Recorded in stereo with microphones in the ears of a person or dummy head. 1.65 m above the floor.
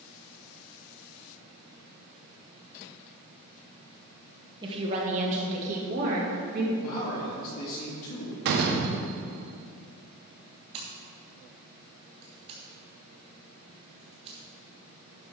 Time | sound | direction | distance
4.6 | a woman speaking | 25° right (ahead or behind) | 1.2 m
6.8 | a man speaking | 80° left | 3 m
8.4 | a door slam | 60° right (ahead or behind) | 0.8 m
10.7 | scissors | 30° right (ahead or behind) | 2.5 m